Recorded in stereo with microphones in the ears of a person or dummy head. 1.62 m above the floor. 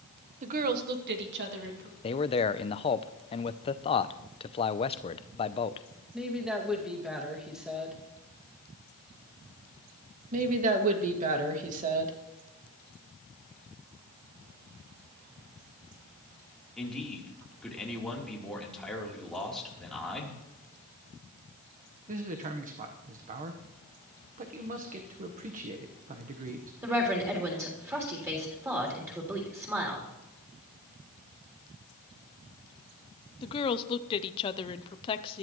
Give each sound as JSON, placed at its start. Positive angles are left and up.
{"t": 0.4, "sound": "a woman speaking", "side_deg": -40, "distance_m": 1.0}
{"t": 2.0, "sound": "a man speaking", "side_deg": 30, "distance_m": 0.6}
{"t": 6.1, "sound": "a woman speaking", "side_deg": -5, "distance_m": 2.0}
{"t": 10.3, "sound": "a woman speaking", "side_deg": -40, "distance_m": 2.0}
{"t": 16.8, "sound": "a man speaking", "side_deg": 5, "distance_m": 3.5}
{"t": 22.1, "sound": "a man speaking", "side_deg": -35, "distance_m": 1.2}
{"t": 26.8, "sound": "a woman speaking", "side_deg": -10, "distance_m": 3.5}
{"t": 33.4, "sound": "a woman speaking", "side_deg": 30, "distance_m": 0.6}